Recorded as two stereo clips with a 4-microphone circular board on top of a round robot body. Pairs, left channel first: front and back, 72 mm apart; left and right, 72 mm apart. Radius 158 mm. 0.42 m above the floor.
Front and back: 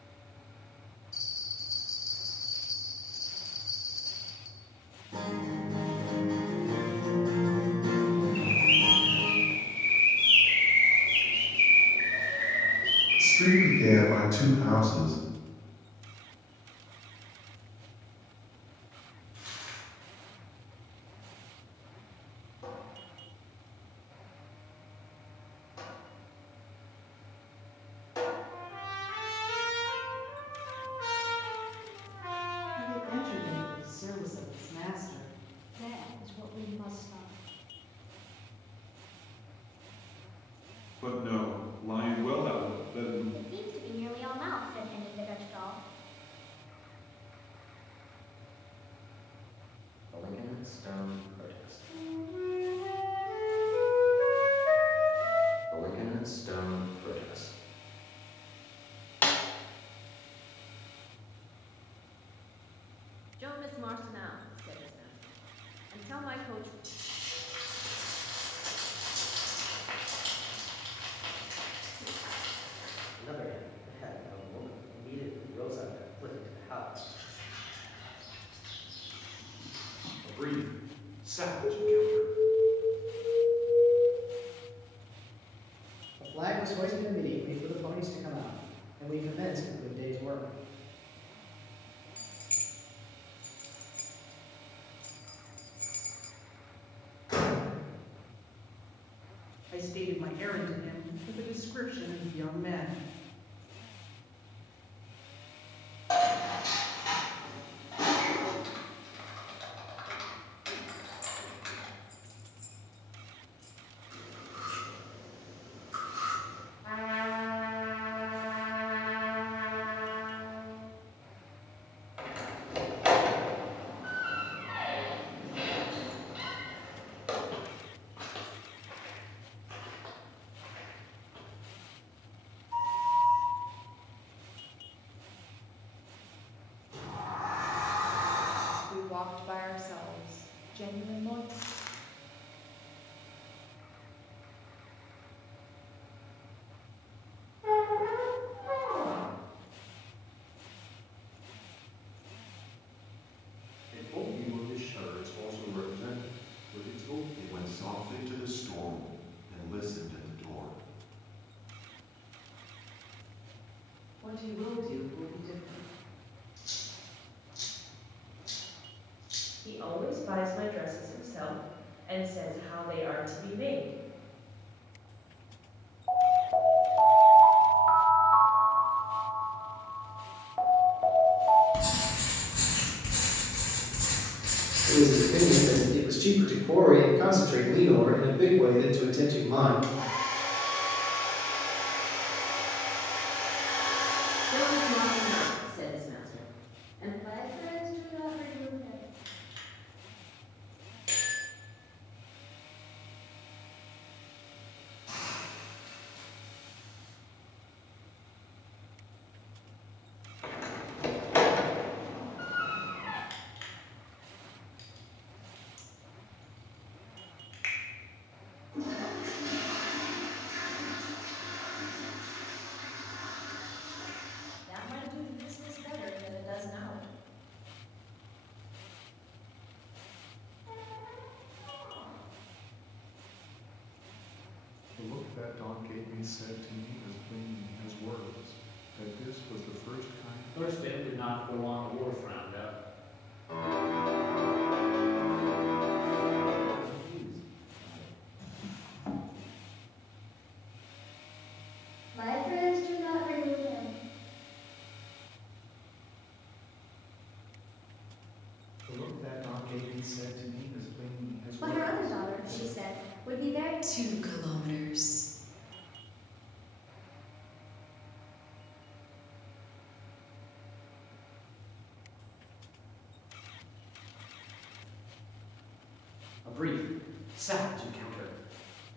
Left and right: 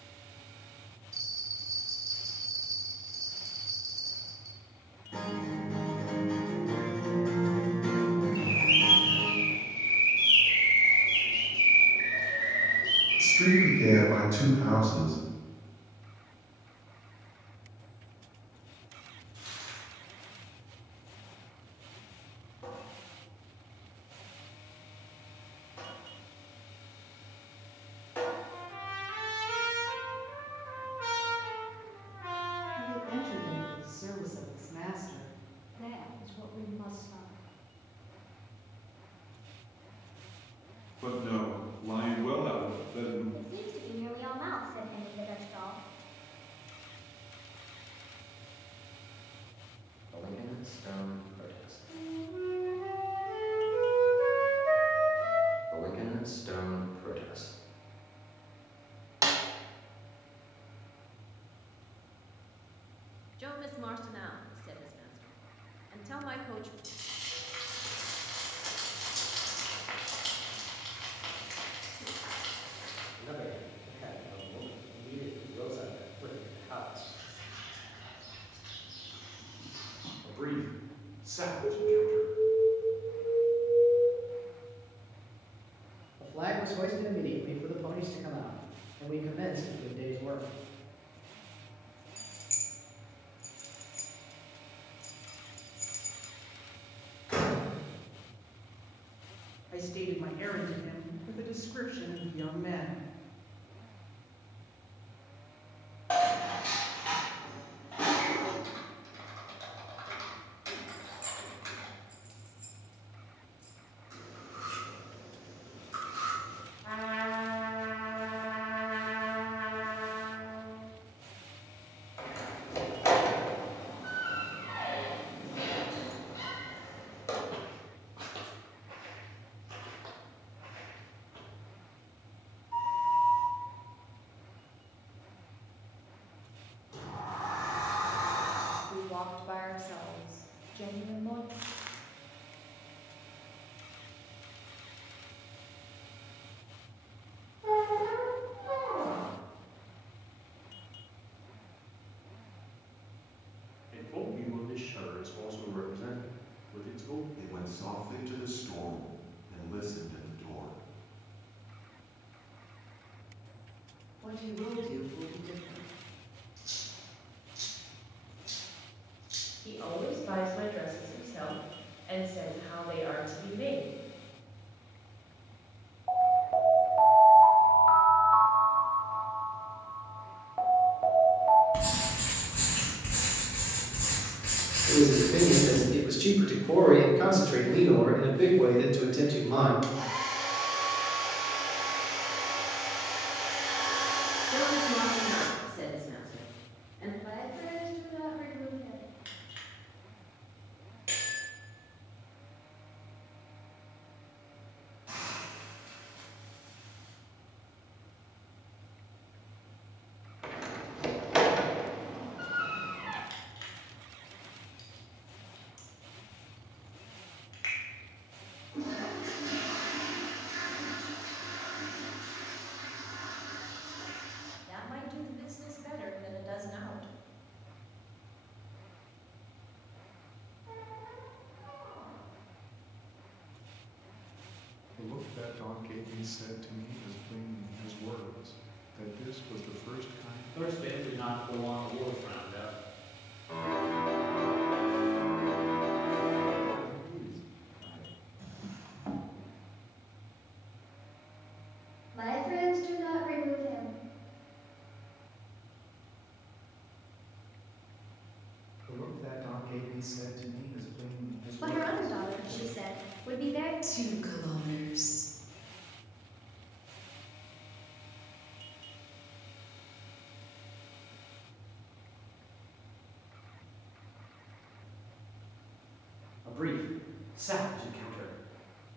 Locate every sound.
1.1 s a bell: 45° right, 0.5 m
5.1 s a guitar: 165° left, 0.7 m
8.3 s a bird: 60° left, 0.8 m
13.2 s a man speaking: 35° right, 1.9 m
19.3 s crumpling: 105° right, 1.3 m
22.6 s a cupboard door: 30° left, 1.2 m
28.5 s a trumpet: 145° right, 1.6 m
32.8 s a woman speaking: 5° left, 1.8 m
35.8 s a woman speaking: 60° left, 0.8 m
41.0 s a man speaking: 35° left, 1.2 m
43.3 s a woman speaking: 110° right, 0.9 m
50.1 s a man speaking: 145° right, 1.5 m
51.9 s a flute: 40° right, 1.5 m
55.7 s a man speaking: 25° left, 1.5 m
59.2 s a snare drum: 60° right, 0.6 m
63.4 s a woman speaking: 160° right, 0.8 m
66.8 s frying: 175° left, 0.9 m
73.2 s a man speaking: 50° right, 1.7 m
77.0 s footsteps: 60° right, 1.4 m; by 80.1 s 55° left, 0.8 m
80.2 s a man speaking: 105° right, 1.7 m
81.6 s an alarm: 15° left, 1.9 m
86.2 s a man speaking: 150° right, 1.2 m
92.2 s keys jangling: 60° left, 0.5 m
97.3 s a door slam: 20° left, 1.1 m
99.7 s a woman speaking: 50° left, 1.1 m
106.1 s dishes clattering: 25° left, 1.3 m
108.6 s typing on a keyboard: 100° right, 1.7 m
110.9 s keys jangling: 15° right, 1.0 m
114.1 s cutlery clinking: 130° right, 1.5 m
116.8 s a trumpet: 35° left, 0.6 m
122.2 s a door slam: 110° left, 1.1 m
127.5 s footsteps: 30° right, 0.9 m; by 131.5 s 135° right, 2.5 m
132.7 s a flute: 150° left, 1.0 m
136.9 s a sliding door: 130° left, 0.7 m
138.9 s a woman speaking: 60° left, 0.9 m
141.5 s crumpling: 40° right, 0.6 m
147.6 s a squeak: 115° right, 0.6 m
153.9 s a man speaking: 170° right, 1.6 m
157.3 s a man speaking: 65° left, 1.7 m
164.2 s a woman speaking: 5° right, 2.0 m
166.6 s a dropped coin: 40° right, 0.8 m
169.7 s a woman speaking: 155° left, 1.4 m
176.1 s an alarm: 135° right, 1.1 m
181.7 s writing: 25° left, 1.1 m
184.9 s a man speaking: 175° right, 1.9 m
189.8 s a hair dryer: 10° right, 1.1 m
194.5 s a woman speaking: 20° left, 1.5 m
197.2 s a woman speaking: 40° left, 1.4 m
199.2 s crushing: 160° right, 1.1 m
201.1 s a bell: 140° right, 1.3 m
205.1 s a hiss: 25° right, 0.6 m
210.4 s a door slam: 15° right, 0.9 m
213.3 s crushing: 55° left, 0.5 m
218.7 s a toilet flushing: 130° right, 0.8 m
224.7 s a woman speaking: 15° right, 1.3 m
230.7 s a squeak: 45° right, 1.0 m
235.0 s a man speaking: straight ahead, 1.0 m
240.6 s a man speaking: 10° left, 1.3 m
243.5 s a piano: 20° left, 0.9 m
246.8 s a man speaking: 175° right, 1.3 m
248.4 s a drawer: 45° right, 0.8 m
252.1 s a woman speaking: 5° right, 1.4 m
258.9 s a man speaking: 120° right, 1.8 m
261.6 s a woman speaking: 160° left, 1.2 m
263.8 s a woman speaking: 105° left, 1.1 m
276.4 s a man speaking: 85° right, 1.5 m